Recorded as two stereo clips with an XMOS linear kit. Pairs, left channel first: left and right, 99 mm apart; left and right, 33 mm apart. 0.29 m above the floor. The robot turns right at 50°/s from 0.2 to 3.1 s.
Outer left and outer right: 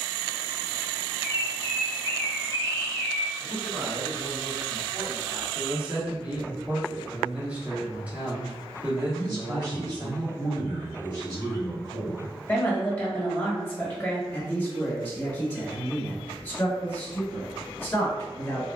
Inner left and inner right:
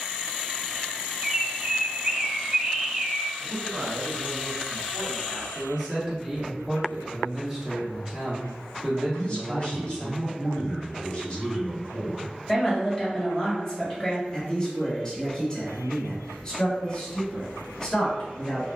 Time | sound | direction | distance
1.2 | a bird | 150° right | 1.7 m
3.4 | a man speaking | 25° right (ahead or behind) | 1.0 m
5.5 | a man speaking | 15° right (ahead or behind) | 1.5 m
9.1 | a man speaking | 25° left (ahead or behind) | 1.8 m
12.5 | a woman speaking | 20° left (ahead or behind) | 1.3 m
14.3 | a man speaking | 15° left (ahead or behind) | 1.9 m